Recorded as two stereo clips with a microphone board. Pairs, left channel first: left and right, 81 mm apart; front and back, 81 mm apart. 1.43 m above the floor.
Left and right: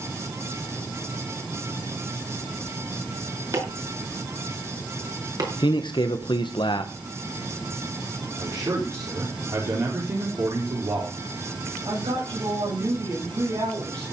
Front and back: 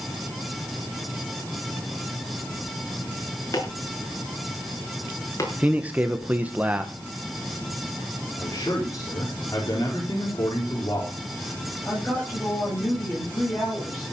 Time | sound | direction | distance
3.5 | chopping | 50° right | 6.5 m
5.5 | a man speaking | 110° left | 1.3 m
8.4 | a man speaking | 50° right | 5 m
11.8 | a woman speaking | 70° right | 8.5 m